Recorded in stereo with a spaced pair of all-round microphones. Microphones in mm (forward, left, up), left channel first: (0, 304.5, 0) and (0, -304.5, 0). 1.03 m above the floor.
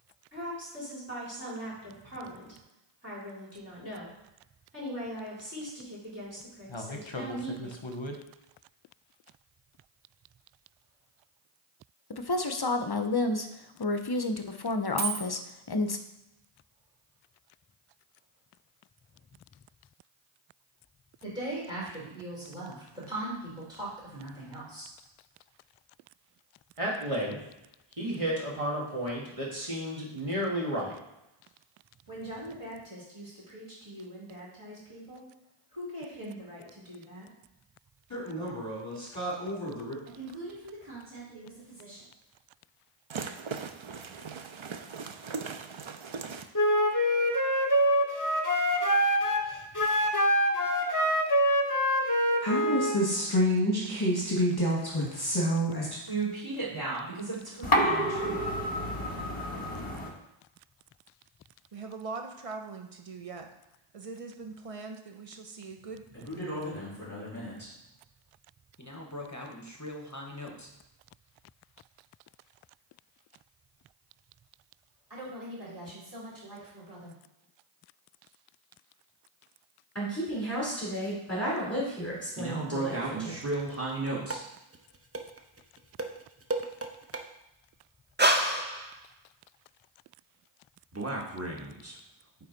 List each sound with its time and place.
0.3 s a woman speaking: 25° right (ahead or behind), 3.5 m
6.7 s a man speaking: 50° left (ahead or behind), 0.8 m
12.1 s a woman speaking: 40° left (ahead or behind), 0.5 m
15.0 s a dropped coin: 30° right (ahead or behind), 0.5 m
21.2 s a woman speaking: 5° right (ahead or behind), 3.5 m
26.8 s a man speaking: 65° right (ahead or behind), 1.7 m
32.1 s a woman speaking: 55° right (ahead or behind), 2.5 m
38.1 s a man speaking: 30° left (ahead or behind), 2.5 m
40.0 s a woman speaking: 20° right (ahead or behind), 2 m
43.1 s a rattle: 55° right (ahead or behind), 0.5 m
46.5 s a flute: 30° left (ahead or behind), 0.7 m
52.4 s a woman speaking: 40° left (ahead or behind), 1.5 m
56.1 s a woman speaking: 50° right (ahead or behind), 3 m
57.6 s knocking: 55° left (ahead or behind), 1.0 m
61.7 s a woman speaking: 65° right (ahead or behind), 0.9 m
66.1 s a man speaking: 20° left (ahead or behind), 4 m
68.8 s a man speaking: 30° left (ahead or behind), 1.0 m
75.1 s a woman speaking: 30° right (ahead or behind), 3 m
80.0 s a woman speaking: 25° left (ahead or behind), 3 m
82.4 s a man speaking: 20° right (ahead or behind), 1.2 m
84.3 s dishes clattering: 25° right (ahead or behind), 0.5 m
88.2 s breathing: 20° right (ahead or behind), 0.6 m
90.9 s a man speaking: 25° right (ahead or behind), 1.1 m